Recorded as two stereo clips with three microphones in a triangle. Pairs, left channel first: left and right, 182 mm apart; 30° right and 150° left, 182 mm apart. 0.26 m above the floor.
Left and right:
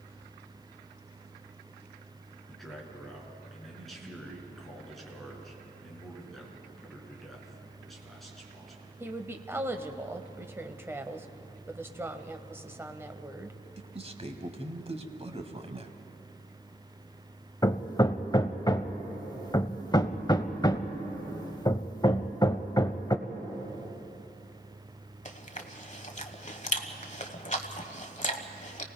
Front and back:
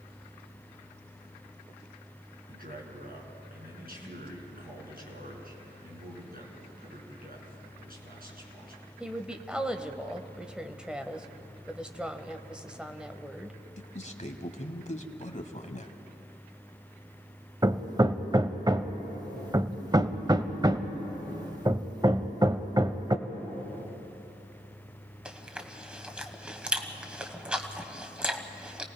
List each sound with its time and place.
2.5 s a man speaking: straight behind, 4 m
9.0 s a woman speaking: 135° right, 0.9 m
13.8 s a man speaking: 55° right, 1.5 m
17.6 s hammering: 120° left, 0.6 m
25.2 s chewing: 70° left, 1.0 m